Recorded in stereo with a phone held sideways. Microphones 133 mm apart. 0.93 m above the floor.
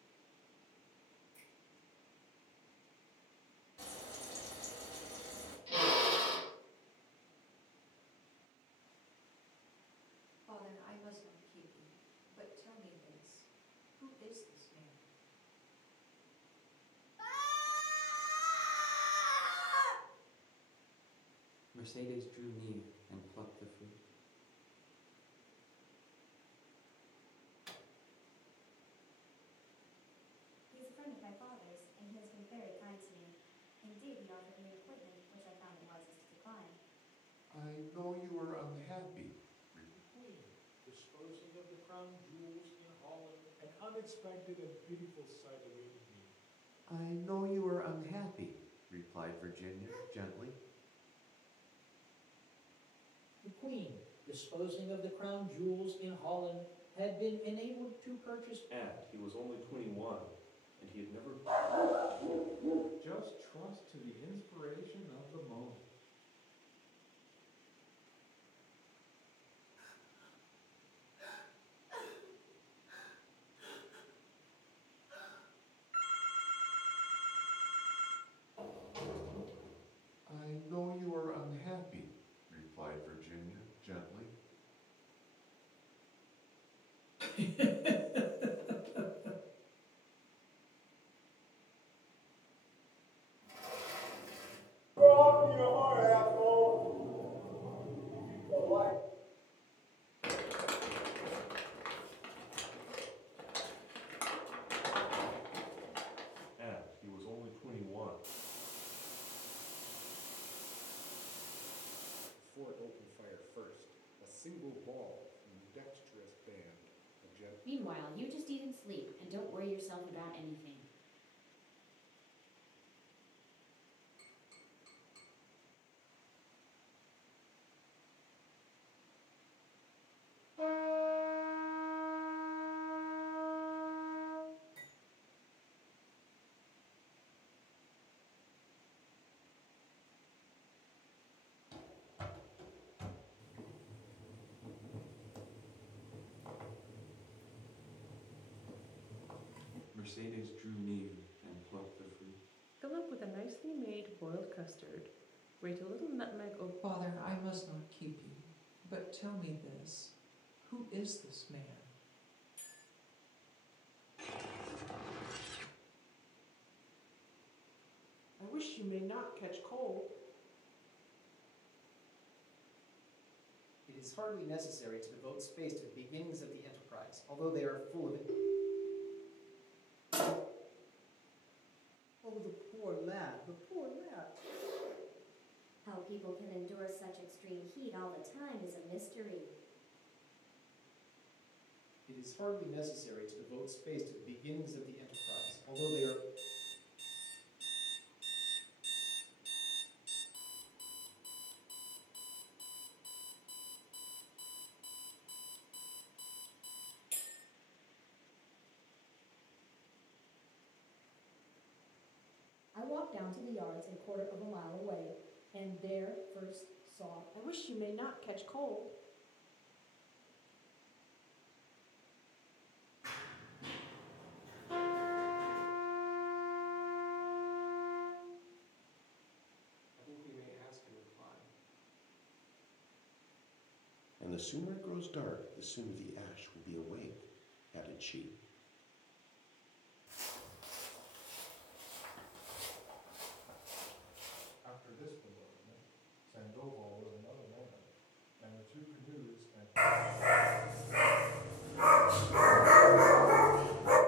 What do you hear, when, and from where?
1.3 s a finger snap: 50° right (ahead or behind), 2 m
3.8 s frying: 20° left (ahead or behind), 1.4 m
5.7 s a drill: 50° right (ahead or behind), 1.5 m
10.5 s a woman speaking: 15° right (ahead or behind), 2 m
17.2 s a shout: 25° left (ahead or behind), 1.1 m
21.7 s a man speaking: 30° left (ahead or behind), 0.5 m
27.7 s a microwave: centre (ahead or behind), 1.1 m
30.7 s a woman speaking: 15° left (ahead or behind), 1.9 m
37.5 s a man speaking: centre (ahead or behind), 1.2 m
39.9 s a man speaking: 35° right (ahead or behind), 2 m
43.6 s a man speaking: 25° right (ahead or behind), 0.8 m
46.9 s a man speaking: 20° right (ahead or behind), 0.5 m
49.9 s a gasp: 70° right (ahead or behind), 2 m
53.4 s a man speaking: 35° right (ahead or behind), 2.0 m
58.7 s a man speaking: 65° right (ahead or behind), 1.6 m
61.5 s a dog barking: 50° right (ahead or behind), 0.6 m
63.0 s a man speaking: 25° left (ahead or behind), 1.0 m
69.8 s crying: 5° left (ahead or behind), 2 m
75.9 s a phone ringing: 70° right (ahead or behind), 0.6 m
78.6 s a sliding door: 40° right (ahead or behind), 0.9 m
80.3 s a man speaking: 10° right (ahead or behind), 1.0 m
87.2 s a giggle: 50° left (ahead or behind), 1.3 m
93.4 s a sliding door: 25° right (ahead or behind), 1.0 m
95.0 s a shout: 45° right (ahead or behind), 1.0 m
100.2 s crumpling: 15° left (ahead or behind), 1.0 m
106.6 s a man speaking: 45° right (ahead or behind), 0.8 m
108.2 s a hiss: 40° right (ahead or behind), 1.8 m
112.4 s a man speaking: 70° right (ahead or behind), 0.7 m
117.7 s a woman speaking: 70° right (ahead or behind), 1.4 m
124.2 s tapping: 30° right (ahead or behind), 1.9 m
130.6 s a trumpet: 50° right (ahead or behind), 2 m
134.8 s cutlery clinking: 35° right (ahead or behind), 1.4 m
141.7 s running footsteps: 30° right (ahead or behind), 1.9 m; by 143.2 s 55° right (ahead or behind), 1.8 m
143.4 s boiling: 40° right (ahead or behind), 1.7 m
149.9 s a man speaking: 60° right (ahead or behind), 1.7 m
152.8 s a woman speaking: 10° right (ahead or behind), 0.5 m
156.8 s a woman speaking: 40° right (ahead or behind), 0.9 m
162.6 s a bell: 30° right (ahead or behind), 1.7 m
164.2 s a whoosh: centre (ahead or behind), 0.6 m
168.4 s a woman speaking: 50° left (ahead or behind), 0.7 m
173.9 s a man speaking: 20° left (ahead or behind), 0.8 m
178.3 s a ringtone: 70° left (ahead or behind), 0.7 m
180.1 s a door slam: 40° right (ahead or behind), 0.6 m
182.2 s a man speaking: 25° right (ahead or behind), 0.5 m
184.3 s a zipper: 75° right (ahead or behind), 1.3 m
185.8 s a woman speaking: 25° right (ahead or behind), 1.1 m
192.1 s a man speaking: 70° left (ahead or behind), 1.0 m
195.1 s an alarm clock: 45° left (ahead or behind), 1.1 m
200.3 s an alarm clock: 40° left (ahead or behind), 0.6 m
207.1 s a bell: 55° right (ahead or behind), 1.5 m
212.7 s a woman speaking: 35° right (ahead or behind), 1.2 m
217.3 s a woman speaking: 40° left (ahead or behind), 0.5 m
223.0 s running footsteps: 25° right (ahead or behind), 1.0 m; by 225.7 s 55° right (ahead or behind), 2 m
224.7 s a trumpet: 20° right (ahead or behind), 1.2 m
230.0 s a man speaking: 30° right (ahead or behind), 2.0 m
234.2 s a man speaking: 55° left (ahead or behind), 0.5 m
240.1 s footsteps: 20° right (ahead or behind), 0.9 m; by 244.5 s 40° right (ahead or behind), 3 m
244.6 s a man speaking: 70° right (ahead or behind), 1.7 m
249.8 s a dog barking: 70° right (ahead or behind), 2 m